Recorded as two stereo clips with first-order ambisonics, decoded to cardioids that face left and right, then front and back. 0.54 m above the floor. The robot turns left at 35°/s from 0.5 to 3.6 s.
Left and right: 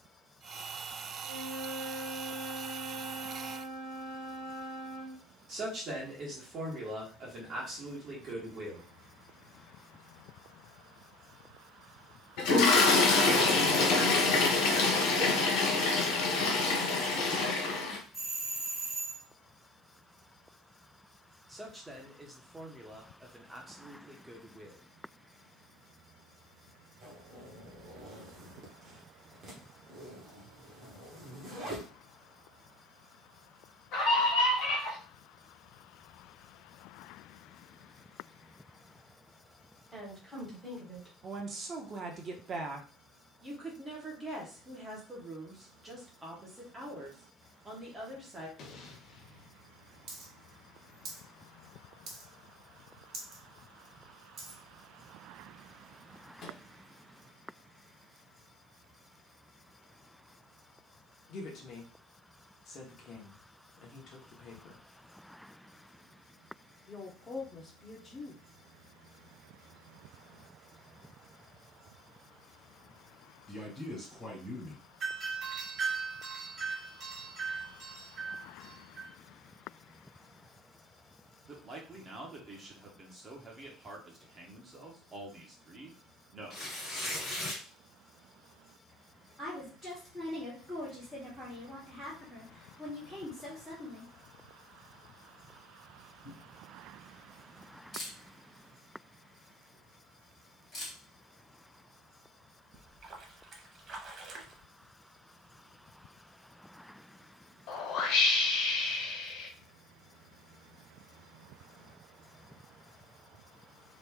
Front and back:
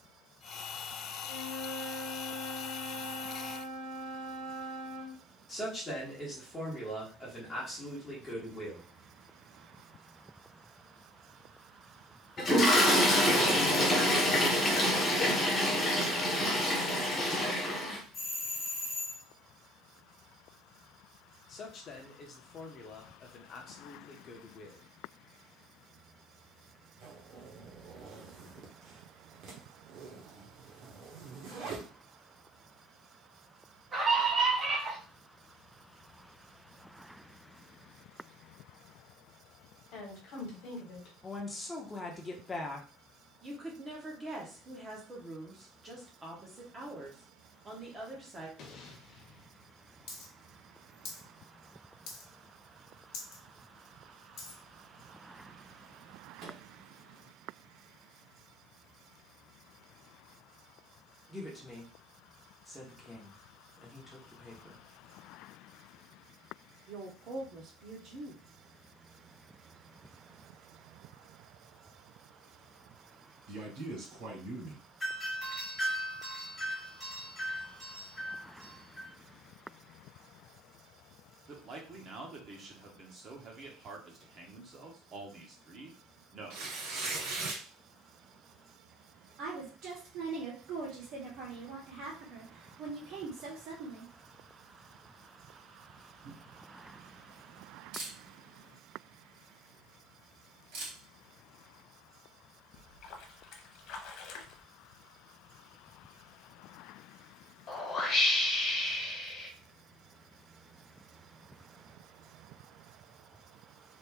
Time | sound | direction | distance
1.2 | a flute | 95° right | 2 m
5.5 | a man speaking | 60° right | 1.4 m
12.4 | a toilet flushing | 65° left | 1.5 m
18.1 | a doorbell | 5° left | 1.4 m
21.5 | a man speaking | 15° right | 0.7 m
27.0 | a zipper | 145° right | 1.1 m
33.9 | a scream | 110° left | 1.3 m
39.9 | a woman speaking | straight ahead | 1.3 m
41.2 | a woman speaking | 60° right | 0.7 m
43.4 | a woman speaking | 135° right | 0.9 m
48.6 | an explosion | 40° left | 0.7 m
50.1 | a dropped coin | 40° right | 1.1 m
56.4 | a microwave | 145° left | 1.0 m
61.3 | a woman speaking | 80° left | 1.0 m
66.9 | a woman speaking | 155° left | 0.8 m
73.5 | a man speaking | 160° left | 2.5 m
75.0 | a doorbell | 75° right | 1.5 m
81.5 | a man speaking | 145° right | 0.8 m
86.5 | tearing paper | 165° left | 2 m
89.4 | a woman speaking | 175° left | 2.0 m
96.2 | a cupboard door | 170° left | 2 m
97.9 | a camera shutter | 165° left | 2.5 m
102.7 | a splash | 30° right | 0.6 m
107.7 | a whoosh | 60° left | 0.9 m